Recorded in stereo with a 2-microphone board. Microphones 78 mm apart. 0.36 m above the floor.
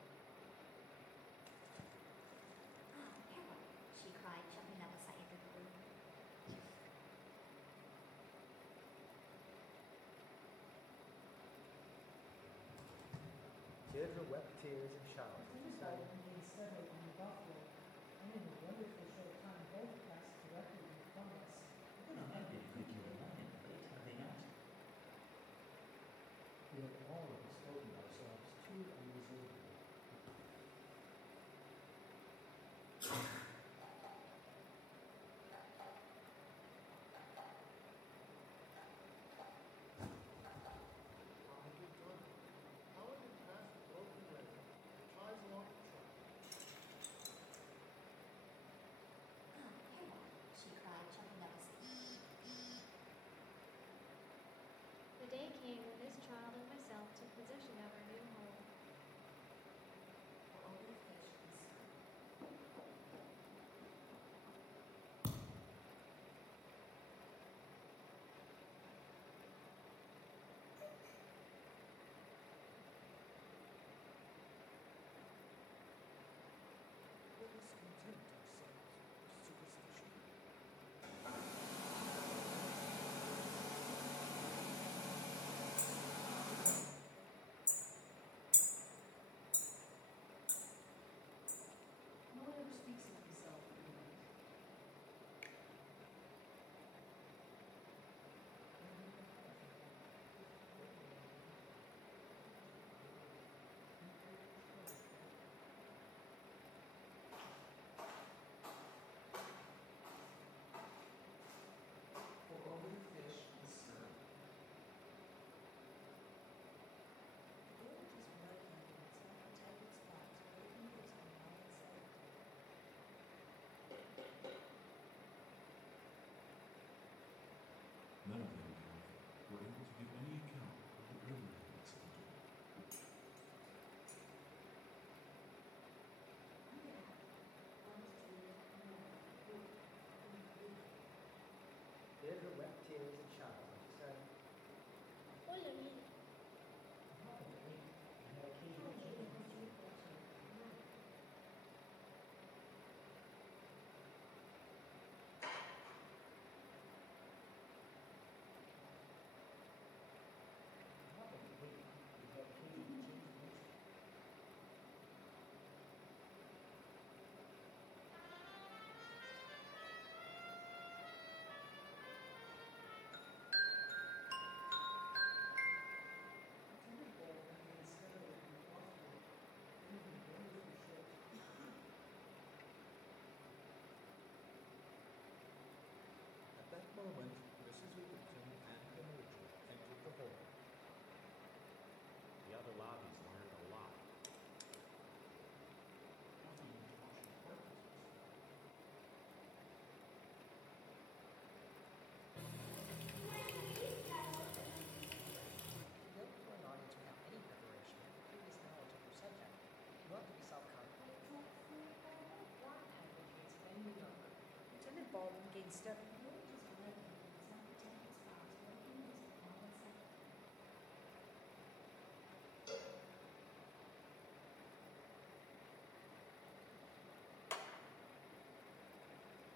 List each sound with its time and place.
1.5 s a drawer: 20° right (ahead or behind), 0.7 m
2.9 s a woman speaking: 20° left (ahead or behind), 1.3 m
6.5 s breathing: 65° right (ahead or behind), 1.2 m
12.3 s a cupboard door: 65° right (ahead or behind), 1.4 m
13.9 s a man speaking: 30° left (ahead or behind), 0.9 m
15.4 s a woman speaking: 50° left (ahead or behind), 1.5 m
22.1 s a man speaking: 25° right (ahead or behind), 2.5 m
26.7 s a man speaking: 5° right (ahead or behind), 1.5 m
30.3 s a splash: 80° left, 2.5 m
33.8 s an alarm clock: 70° right (ahead or behind), 3.5 m
40.0 s a bird: 60° right (ahead or behind), 1.2 m
41.5 s a man speaking: 25° right (ahead or behind), 1.2 m
46.4 s keys jangling: 40° right (ahead or behind), 1.0 m
49.5 s a woman speaking: 65° right (ahead or behind), 1.9 m
51.8 s a phone buzzing: 70° left (ahead or behind), 1.0 m
55.2 s a woman speaking: 5° right (ahead or behind), 0.9 m
60.5 s a woman speaking: 25° left (ahead or behind), 2.0 m
62.1 s knocking: 5° right (ahead or behind), 3 m
65.2 s a thud: 35° right (ahead or behind), 1.4 m
70.8 s a gasp: 40° left (ahead or behind), 1.3 m
77.4 s a man speaking: 5° right (ahead or behind), 0.9 m
81.0 s a hair dryer: 55° left (ahead or behind), 2.5 m
85.8 s hammering: 20° left (ahead or behind), 1.1 m
92.3 s a woman speaking: 10° left (ahead or behind), 3.5 m
95.4 s a finger snap: 25° left (ahead or behind), 0.8 m
98.8 s a woman speaking: 10° left (ahead or behind), 5.5 m
104.9 s cutlery clinking: 40° right (ahead or behind), 1.2 m
107.3 s footsteps: 10° right (ahead or behind), 5.5 m; by 112.2 s 35° left (ahead or behind), 8 m
112.5 s a woman speaking: 15° right (ahead or behind), 5.5 m
117.7 s a woman speaking: 55° left (ahead or behind), 1.7 m
123.9 s knocking: 55° right (ahead or behind), 4 m
128.2 s a man speaking: centre (ahead or behind), 3 m
132.9 s cutlery clinking: 55° left (ahead or behind), 1.8 m
136.7 s a woman speaking: 45° right (ahead or behind), 4.5 m
142.2 s a man speaking: 15° right (ahead or behind), 1.7 m
145.5 s a child speaking: 55° left (ahead or behind), 0.9 m
147.1 s a man speaking: 25° left (ahead or behind), 4.5 m
148.8 s a woman speaking: 30° right (ahead or behind), 1.6 m
155.4 s dishes clattering: 35° left (ahead or behind), 4 m
161.0 s a man speaking: 50° left (ahead or behind), 1.5 m
162.7 s a giggle: 70° left (ahead or behind), 4.5 m
168.1 s a trumpet: 5° right (ahead or behind), 3.5 m
173.1 s a chime: 35° right (ahead or behind), 1.3 m
176.7 s a woman speaking: centre (ahead or behind), 4.5 m
181.3 s a cough: 50° right (ahead or behind), 3.5 m
186.6 s a man speaking: 30° right (ahead or behind), 1.0 m
192.4 s a man speaking: 15° right (ahead or behind), 0.9 m
194.2 s crushing: 65° left (ahead or behind), 0.5 m
196.4 s a man speaking: 50° right (ahead or behind), 2.5 m
202.4 s a running tap: 20° left (ahead or behind), 0.6 m
205.9 s a man speaking: centre (ahead or behind), 1.4 m
211.0 s a woman speaking: 25° right (ahead or behind), 1.9 m
212.6 s a woman speaking: 50° left (ahead or behind), 1.9 m
214.7 s a woman speaking: centre (ahead or behind), 0.9 m
216.1 s a woman speaking: 55° left (ahead or behind), 3 m
222.7 s a cowbell: 75° left (ahead or behind), 1.6 m
227.5 s a clap: 35° left (ahead or behind), 0.9 m